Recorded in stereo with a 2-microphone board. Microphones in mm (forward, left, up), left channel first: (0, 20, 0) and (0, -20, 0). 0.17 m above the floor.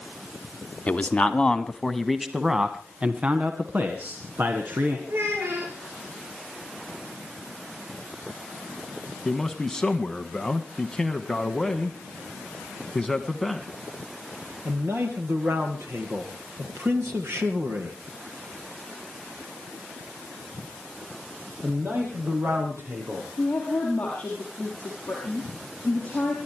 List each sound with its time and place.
0.9 s a man speaking: 35° left (ahead or behind), 1.5 m; by 5.0 s 55° right (ahead or behind), 2.5 m
5.1 s a child speaking: 70° right (ahead or behind), 3 m
9.2 s a man speaking: 15° left (ahead or behind), 1.1 m
14.7 s a man speaking: 70° right (ahead or behind), 3.5 m
21.6 s a man speaking: 60° right (ahead or behind), 7.5 m
23.4 s a woman speaking: 30° left (ahead or behind), 5 m